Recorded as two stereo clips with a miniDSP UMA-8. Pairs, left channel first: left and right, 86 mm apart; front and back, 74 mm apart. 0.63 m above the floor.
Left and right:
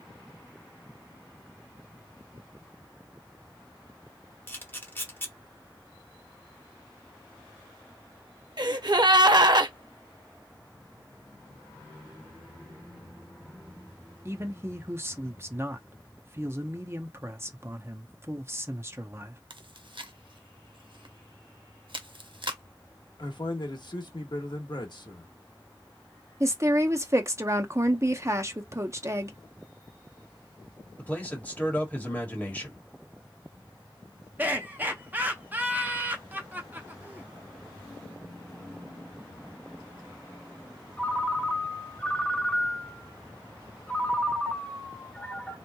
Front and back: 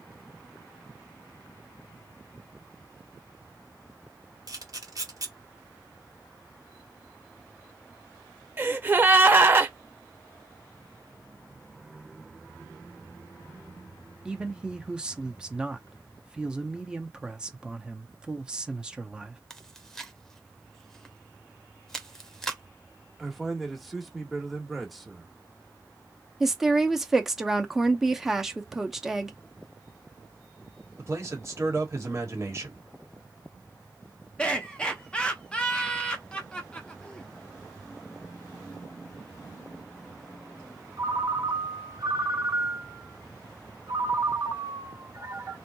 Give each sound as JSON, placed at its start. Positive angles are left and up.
{"t": 4.5, "sound": "a camera shutter", "azimuth_deg": 155, "distance_m": 1.0}
{"t": 8.6, "sound": "a gasp", "azimuth_deg": -120, "distance_m": 0.5}
{"t": 14.2, "sound": "a man speaking", "azimuth_deg": -110, "distance_m": 0.6}
{"t": 19.5, "sound": "chewing", "azimuth_deg": -80, "distance_m": 0.5}
{"t": 23.2, "sound": "a man speaking", "azimuth_deg": 95, "distance_m": 0.9}
{"t": 26.4, "sound": "a woman speaking", "azimuth_deg": -100, "distance_m": 0.6}
{"t": 31.0, "sound": "a man speaking", "azimuth_deg": 155, "distance_m": 1.4}
{"t": 34.4, "sound": "laughter", "azimuth_deg": -55, "distance_m": 0.6}
{"t": 41.0, "sound": "a ringtone", "azimuth_deg": 170, "distance_m": 0.9}